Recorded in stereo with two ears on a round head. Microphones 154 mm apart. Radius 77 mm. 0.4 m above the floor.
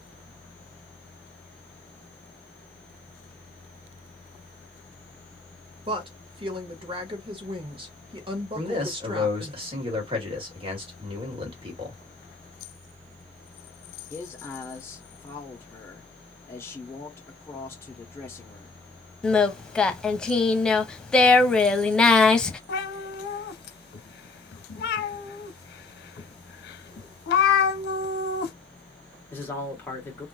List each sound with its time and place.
5.9 s a woman speaking: 30° right (ahead or behind), 1.2 m
8.6 s a man speaking: 30° right (ahead or behind), 1.6 m
14.1 s a man speaking: 15° left (ahead or behind), 0.9 m
19.2 s singing: 5° left (ahead or behind), 0.5 m
22.7 s a cat meowing: 65° left (ahead or behind), 0.8 m
29.3 s a woman speaking: 15° left (ahead or behind), 1.7 m